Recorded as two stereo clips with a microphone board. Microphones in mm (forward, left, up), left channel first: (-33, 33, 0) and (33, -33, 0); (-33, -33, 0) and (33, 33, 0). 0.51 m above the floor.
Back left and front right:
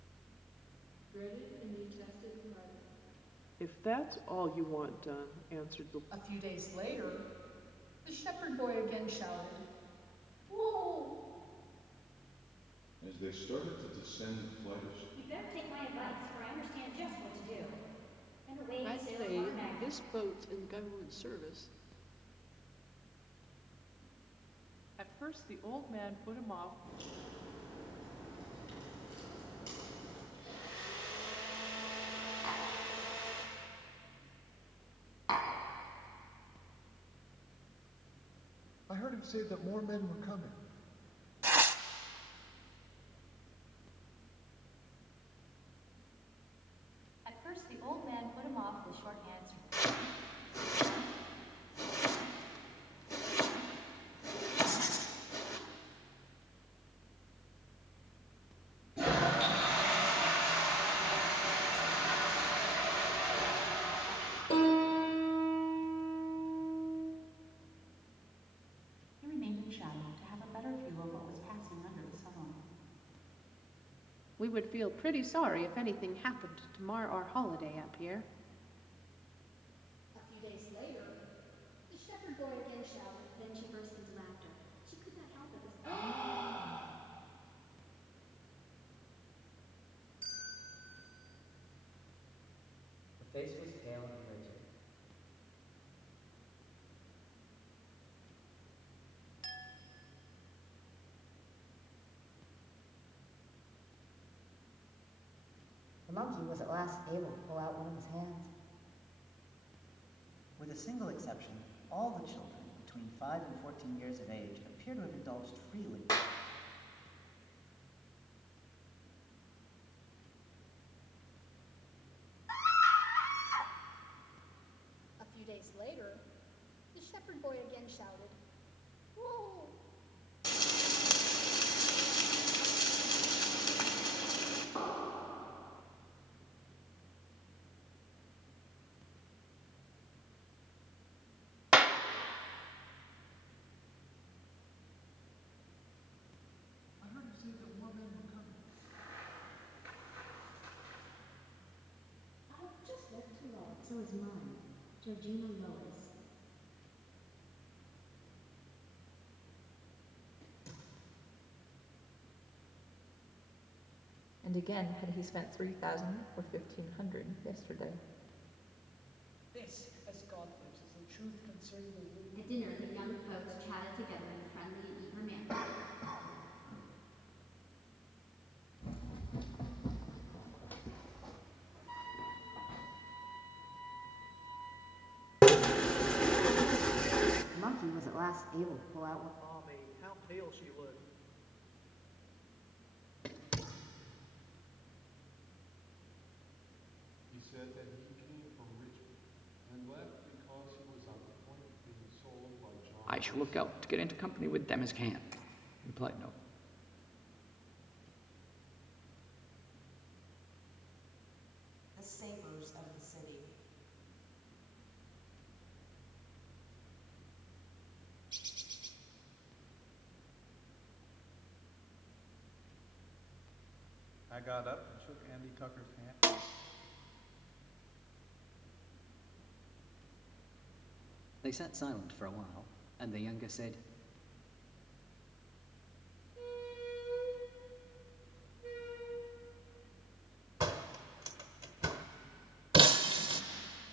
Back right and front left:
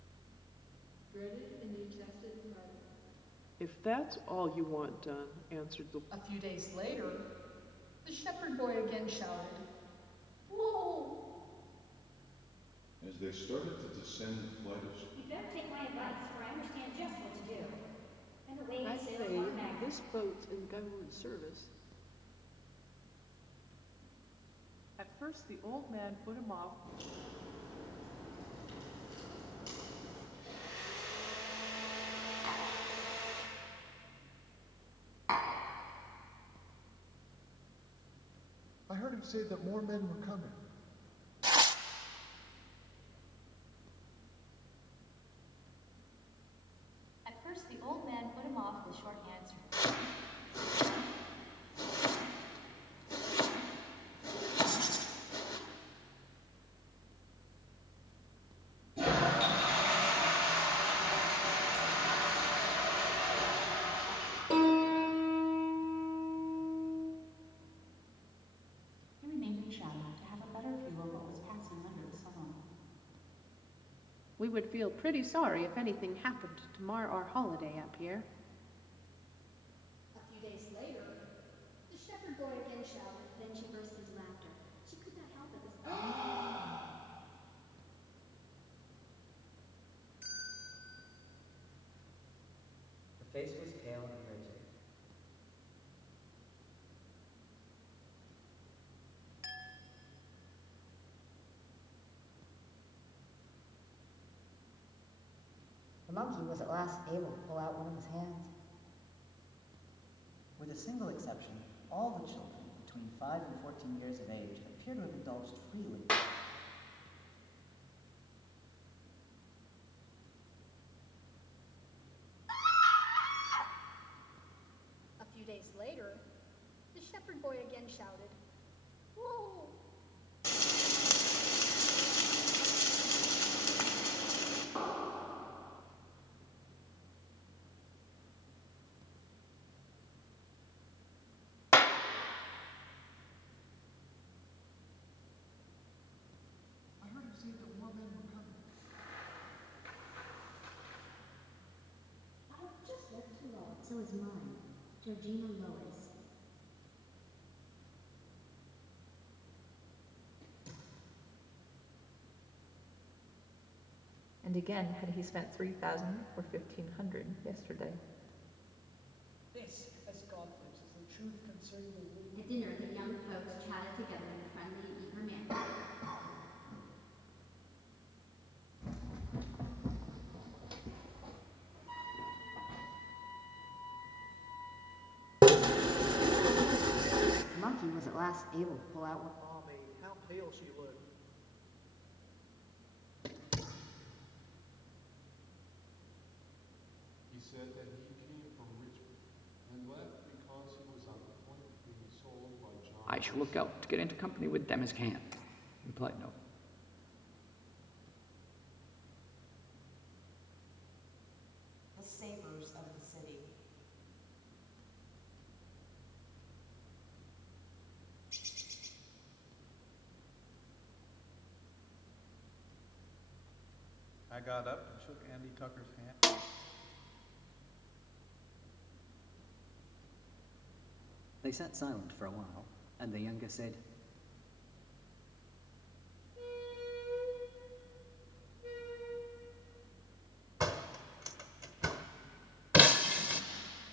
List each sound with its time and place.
1.1 s a woman speaking: 25° left, 7 m
3.6 s a woman speaking: 165° left, 0.7 m
6.1 s a woman speaking: 15° left, 3 m
13.0 s a man speaking: 90° left, 8 m
15.2 s a woman speaking: 35° left, 9.5 m
18.8 s a woman speaking: 135° right, 0.8 m
25.0 s a woman speaking: 65° left, 1.2 m
26.9 s a crack: 75° left, 8.5 m
30.3 s a blender: 100° left, 6 m
32.4 s tapping: 35° left, 7 m
35.3 s tapping: 100° left, 4 m
38.9 s a man speaking: 85° left, 1.8 m
41.4 s tearing paper: 15° left, 0.5 m
47.2 s a woman speaking: 20° left, 3 m
49.7 s chopping: straight behind, 2 m
54.6 s writing: 175° right, 2.5 m
59.0 s a toilet flushing: 35° left, 8 m
64.5 s a piano: 120° left, 6 m
69.2 s a woman speaking: 30° left, 3 m
74.4 s a woman speaking: 85° left, 0.8 m
80.1 s a woman speaking: 90° left, 9.5 m
83.4 s a woman speaking: 35° left, 6.5 m
85.8 s a gasp: 70° left, 1.9 m
90.2 s a bell: 115° left, 6 m
93.2 s a man speaking: 135° left, 2.5 m
99.4 s a clink: 100° left, 1.4 m
106.1 s a woman speaking: 5° left, 2 m
110.6 s a man speaking: 175° left, 3 m
116.1 s a clap: 155° left, 1.4 m
122.5 s a scream: 175° right, 1.1 m
125.2 s a woman speaking: 150° left, 1.3 m
130.4 s frying: 165° left, 2 m
134.8 s an explosion: 115° left, 1.2 m
141.7 s a clap: 115° right, 0.9 m
147.0 s a man speaking: 125° left, 6 m
148.7 s a crack: 20° left, 9 m
152.5 s a woman speaking: 70° left, 9 m
153.8 s a woman speaking: 95° left, 5 m
160.4 s a crack: 75° left, 8 m
164.4 s a woman speaking: 105° left, 1.3 m
169.5 s a man speaking: 55° left, 3 m
172.3 s a woman speaking: 70° left, 6 m
175.5 s a cough: 55° left, 3.5 m
178.8 s running footsteps: 130° left, 1.7 m; by 182.9 s 25° left, 2.5 m
181.9 s a trumpet: 70° left, 8.5 m
185.4 s a drill: 55° left, 0.7 m
187.5 s a woman speaking: 55° right, 1.2 m
189.4 s a man speaking: 75° left, 1.5 m
193.2 s a crack: 60° left, 1.4 m
197.3 s a man speaking: 25° left, 3.5 m
203.1 s a man speaking: 165° right, 0.7 m
205.3 s tapping: 5° left, 2.5 m
212.0 s a woman speaking: 10° left, 3.5 m
218.3 s a bird: 15° right, 0.9 m
224.3 s a man speaking: 75° right, 1.0 m
226.2 s a snare drum: 45° right, 0.5 m
231.4 s a man speaking: 65° left, 0.7 m
236.4 s a squeak: 35° left, 6.5 m
240.6 s a door slam: straight ahead, 1.4 m
242.7 s breaking glass: 25° right, 0.7 m